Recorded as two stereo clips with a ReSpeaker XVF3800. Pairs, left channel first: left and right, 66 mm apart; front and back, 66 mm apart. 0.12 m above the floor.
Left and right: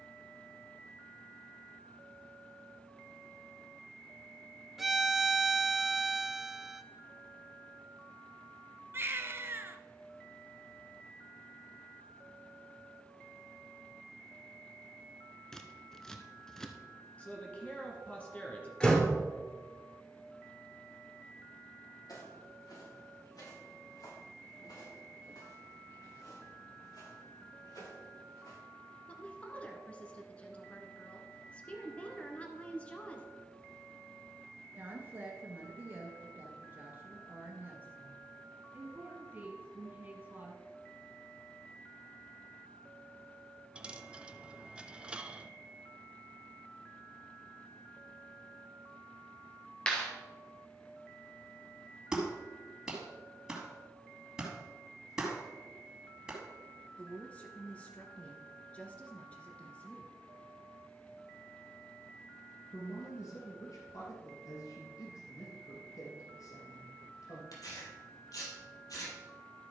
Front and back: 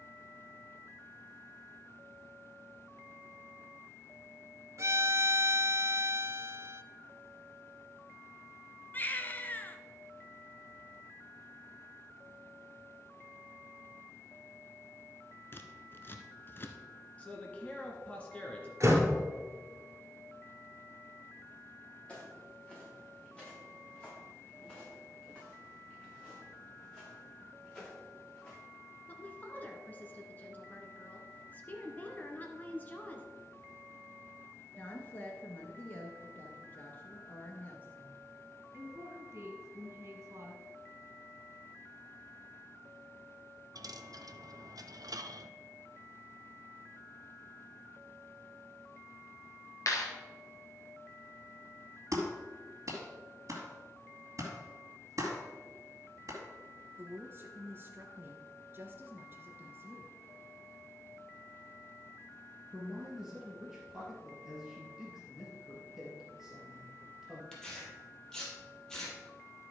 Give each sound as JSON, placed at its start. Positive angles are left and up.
{"t": 4.8, "sound": "a violin", "azimuth_deg": -175, "distance_m": 0.6}
{"t": 8.9, "sound": "a baby crying", "azimuth_deg": -55, "distance_m": 0.7}
{"t": 15.5, "sound": "scissors", "azimuth_deg": 10, "distance_m": 0.8}
{"t": 17.2, "sound": "a man speaking", "azimuth_deg": 45, "distance_m": 1.4}
{"t": 18.8, "sound": "a door slam", "azimuth_deg": 160, "distance_m": 1.9}
{"t": 22.1, "sound": "footsteps", "azimuth_deg": 70, "distance_m": 4.0}
{"t": 29.1, "sound": "a woman speaking", "azimuth_deg": 35, "distance_m": 1.2}
{"t": 34.8, "sound": "a woman speaking", "azimuth_deg": -45, "distance_m": 1.9}
{"t": 38.7, "sound": "a woman speaking", "azimuth_deg": -150, "distance_m": 2.5}
{"t": 43.8, "sound": "a dropped coin", "azimuth_deg": -165, "distance_m": 0.5}
{"t": 49.9, "sound": "a clap", "azimuth_deg": 20, "distance_m": 2.0}
{"t": 52.1, "sound": "a clap", "azimuth_deg": -165, "distance_m": 2.5}
{"t": 57.0, "sound": "a woman speaking", "azimuth_deg": 150, "distance_m": 1.4}
{"t": 62.7, "sound": "a man speaking", "azimuth_deg": 95, "distance_m": 2.5}
{"t": 67.5, "sound": "tearing paper", "azimuth_deg": 80, "distance_m": 2.5}